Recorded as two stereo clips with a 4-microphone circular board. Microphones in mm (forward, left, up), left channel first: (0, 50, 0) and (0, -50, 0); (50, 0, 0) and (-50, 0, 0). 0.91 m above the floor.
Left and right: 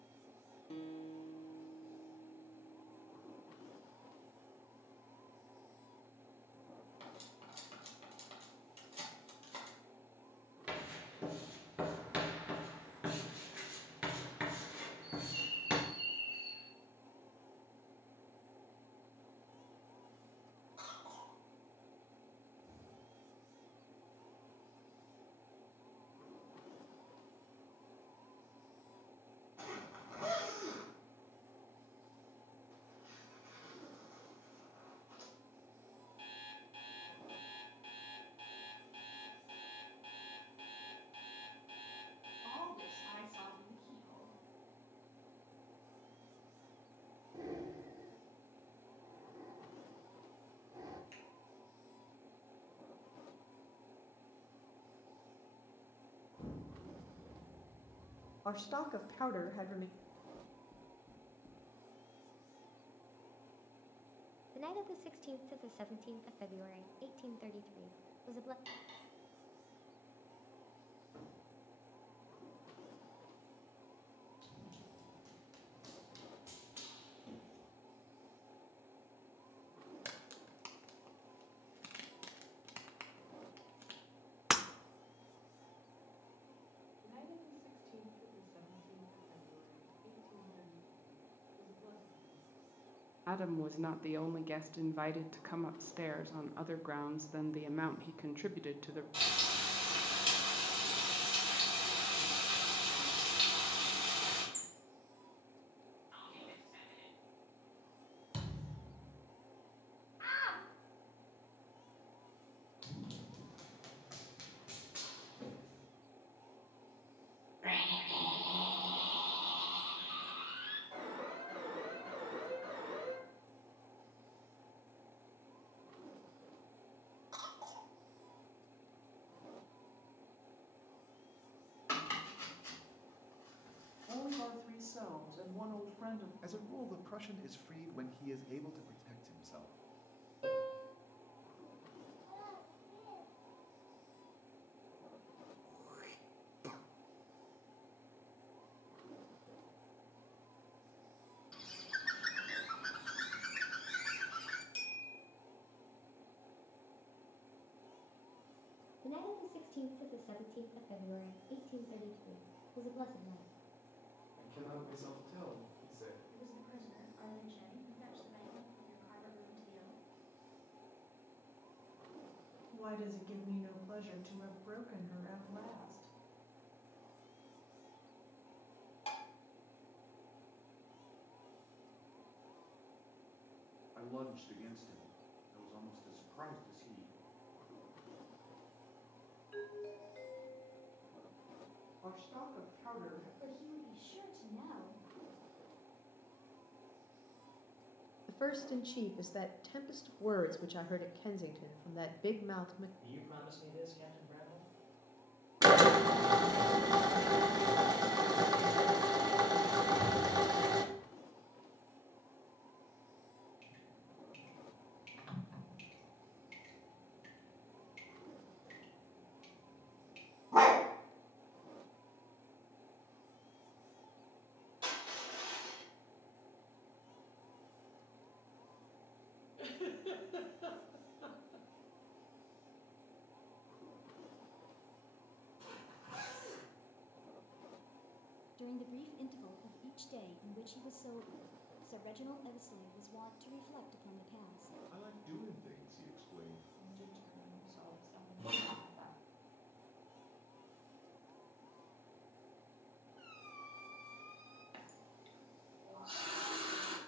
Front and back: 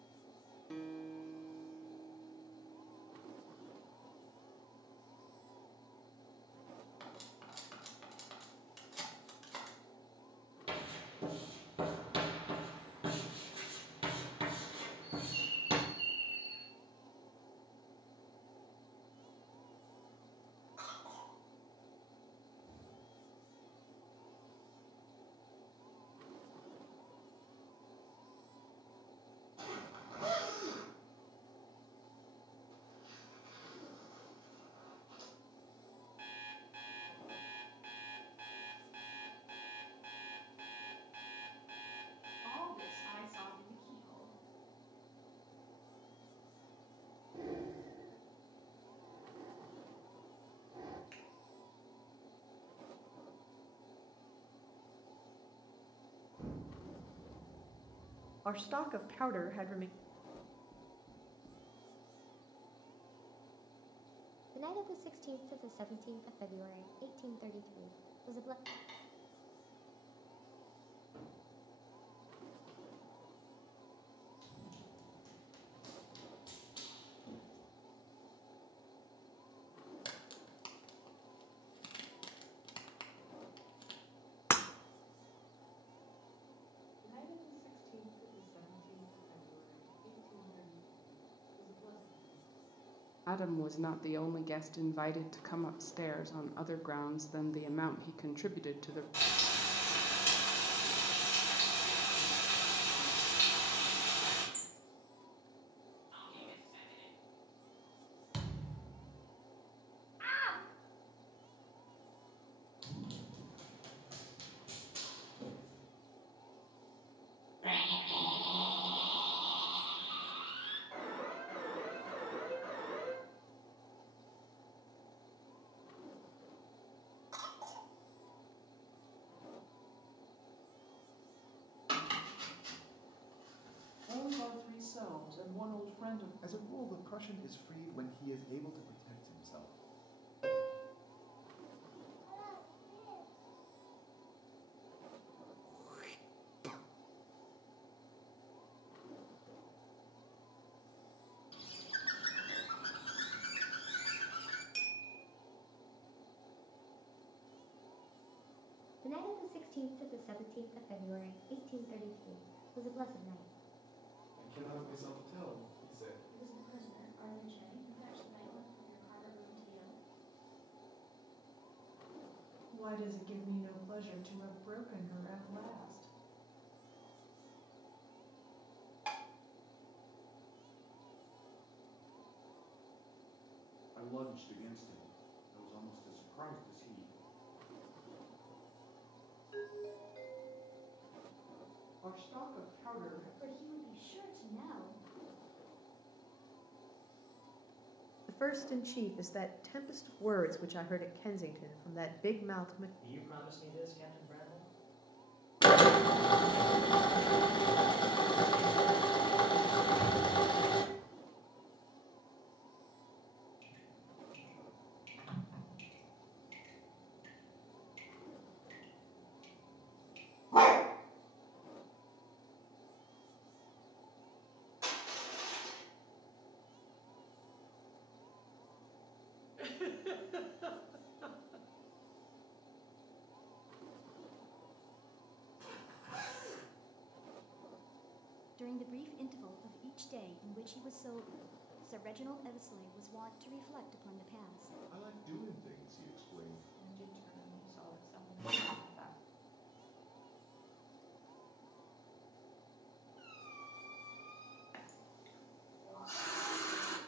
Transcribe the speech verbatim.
All this I saw in the keyhole. Our stock of powder had remained. The night of the sixteenth to the seventeenth of February, eighteen thirty-three, was a black. Adam was not the only guest invited to come upstairs on other grounds than the amount he contributed to the... All of our three selves and one old friend of... As a rule, the Prussian is freed when he is able to protect himself. The night of the sixteenth to the seventeenth of February, eighteen thirty-three, was a blessed night. I cannot myself tell, he said. It was the prisoner, Arlen Chen, who fetched the magnet from your private room to you. Why does it give me no pleasure to have broken her at last? I lunged against him. I was almost as surprised as he. Our stock of powder... But he would be sure to know. The first in chief is that tempest of words which I heard at Kensington from that big-mouthed... Mc Will you promise me this, Captain Bradley? During the brief interval of each day in which he was sober, Sir Reginald Eversley was wont to reflect upon the past. I like doing things, he explained. Determined solid stuff in that.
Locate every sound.
0.7 s a guitar: 85° left, 0.9 m
7.0 s cutlery clinking: 90° right, 2.5 m
10.7 s writing: 165° right, 2.5 m
15.0 s a bird: 65° right, 3.5 m
20.8 s a cough: 115° right, 3.5 m
22.6 s an explosion: 140° right, 2 m
29.6 s a zipper: 155° right, 2.5 m
36.2 s an alarm clock: 110° right, 1.5 m
42.4 s a woman speaking: 115° right, 3 m
47.3 s breathing: 140° right, 0.9 m
51.1 s a finger snap: 85° right, 2.5 m
56.4 s an explosion: 125° left, 2 m
58.5 s a woman speaking: 110° left, 0.7 m
60.0 s knocking: 140° left, 1.9 m
64.5 s a woman speaking: 165° right, 0.5 m
68.7 s cutlery clinking: 85° right, 2 m
71.1 s a cupboard door: 145° right, 1.8 m
74.4 s running footsteps: 50° right, 3 m; by 77.7 s 10° left, 1.2 m
80.0 s a crack: 25° right, 0.9 m
84.5 s breaking glass: 10° right, 0.5 m
87.0 s a woman speaking: 55° right, 3 m
93.3 s a woman speaking: 30° right, 0.5 m
99.1 s frying: 65° right, 3 m
104.5 s hammering: 140° right, 4 m
106.1 s whispering: 165° right, 2 m
108.3 s a thud: 95° right, 1.9 m
110.2 s a shout: 60° left, 1.1 m
112.8 s running footsteps: 165° left, 2.0 m; by 115.8 s 160° right, 4.5 m
117.6 s a scream: 30° right, 3 m
120.9 s an alarm: 80° right, 3.5 m
127.3 s a cough: 130° right, 0.7 m
131.9 s chopping: 155° left, 2.5 m
134.1 s a woman speaking: 150° right, 1.6 m
136.4 s a man speaking: 5° right, 0.9 m
140.4 s a piano: 90° right, 1.6 m
142.2 s a child speaking: 110° right, 3.5 m
145.7 s throat clearing: 105° right, 0.5 m
151.5 s a bird: 10° left, 0.6 m
154.8 s a bell: 85° right, 1.8 m
159.0 s a woman speaking: 80° left, 1.0 m
164.4 s a man speaking: 145° right, 2 m
166.3 s a woman speaking: 175° right, 3.5 m
172.7 s a woman speaking: 155° right, 1.5 m
179.1 s dishes clattering: 105° left, 1.2 m
183.9 s a man speaking: 5° right, 1.2 m
189.5 s a doorbell: 25° left, 1.4 m
192.0 s a woman speaking: 135° right, 2.5 m
193.4 s a woman speaking: 110° right, 4 m
198.3 s a woman speaking: 55° left, 0.6 m
203.0 s a man speaking: 70° right, 3.5 m
205.6 s a drill: 40° right, 0.8 m
209.8 s a whoosh: 75° left, 1.4 m
213.6 s dripping: 170° right, 3.5 m
220.5 s a dog barking: 35° right, 2 m
224.8 s crushing: 120° right, 4 m
229.6 s a giggle: 95° left, 1.8 m
235.6 s a zipper: 110° right, 4 m
238.6 s a woman speaking: 100° left, 0.8 m
244.9 s a man speaking: 145° right, 1.0 m
246.8 s a woman speaking: 75° right, 1.7 m
248.4 s a guitar: 85° right, 1.1 m
253.2 s a squeak: straight behind, 3.5 m
254.7 s a running tap: 65° right, 1.2 m